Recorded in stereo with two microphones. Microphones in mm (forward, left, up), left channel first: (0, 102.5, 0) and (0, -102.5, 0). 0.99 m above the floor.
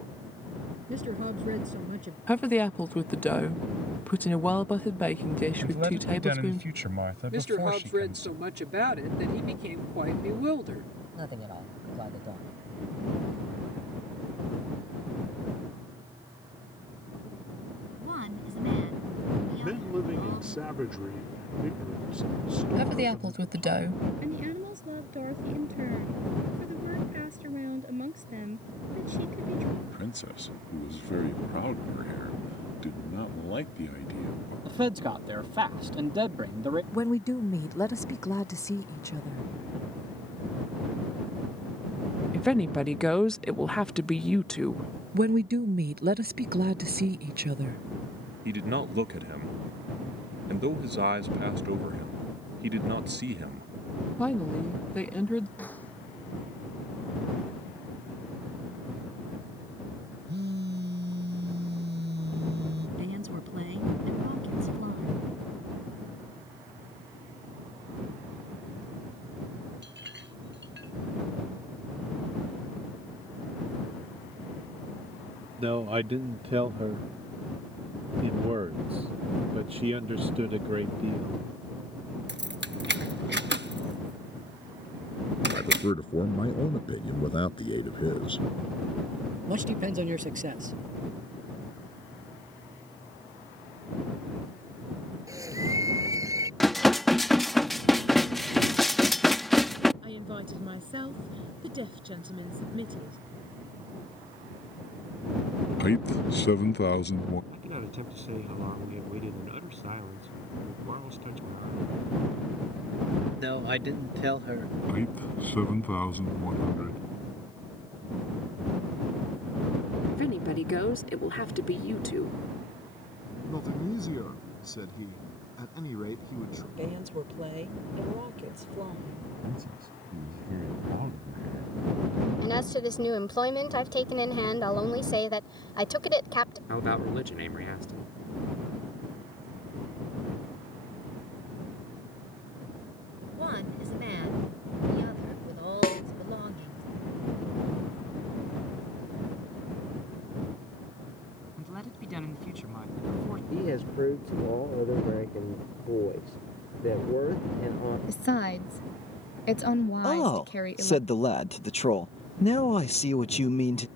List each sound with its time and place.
0.9 s a woman speaking: 35° right (ahead or behind)
2.3 s a woman speaking: 10° left (ahead or behind)
5.6 s a man speaking: 55° right (ahead or behind)
7.3 s a woman speaking: 55° right (ahead or behind)
11.2 s a man speaking: 25° right (ahead or behind)
17.9 s a woman speaking: 80° right
19.6 s a man speaking: 5° right (ahead or behind)
22.8 s a woman speaking: 50° right (ahead or behind)
24.2 s a woman speaking: 40° right (ahead or behind)
29.8 s a man speaking: 65° left (ahead or behind)
34.6 s a man speaking: 25° right (ahead or behind)
36.9 s a woman speaking: 15° left (ahead or behind)
42.3 s a woman speaking: 5° left (ahead or behind)
45.1 s a woman speaking: 50° right (ahead or behind)
48.5 s a man speaking: 55° right (ahead or behind)
54.2 s a woman speaking: 5° left (ahead or behind)
55.6 s a snare drum: 10° left (ahead or behind)
60.3 s a phone buzzing: 55° right (ahead or behind)
63.0 s a woman speaking: 80° right
69.8 s a clink: 60° right (ahead or behind)
75.6 s a man speaking: 30° right (ahead or behind)
82.3 s keys jangling: 60° right (ahead or behind)
85.5 s a man speaking: 25° left (ahead or behind)
89.5 s a man speaking: 40° right (ahead or behind)
95.3 s a bird: 15° right (ahead or behind)
96.6 s dishes clattering: centre (ahead or behind)
100.0 s a woman speaking: 25° right (ahead or behind)
105.8 s a man speaking: 55° left (ahead or behind)
107.5 s a man speaking: 35° right (ahead or behind)
113.4 s a man speaking: 55° right (ahead or behind)
114.9 s a man speaking: 10° left (ahead or behind)
120.1 s a woman speaking: 80° left
123.5 s a man speaking: 20° left (ahead or behind)
126.8 s a woman speaking: 35° right (ahead or behind)
129.2 s a man speaking: 45° right (ahead or behind)
132.4 s a woman speaking: 20° left (ahead or behind)
136.7 s a man speaking: 75° left (ahead or behind)
143.2 s a woman speaking: 65° right (ahead or behind)
145.8 s a snare drum: 45° left (ahead or behind)
151.6 s a man speaking: centre (ahead or behind)
153.5 s a man speaking: 50° left (ahead or behind)
158.1 s a woman speaking: 55° left (ahead or behind)
160.0 s a man speaking: 30° left (ahead or behind)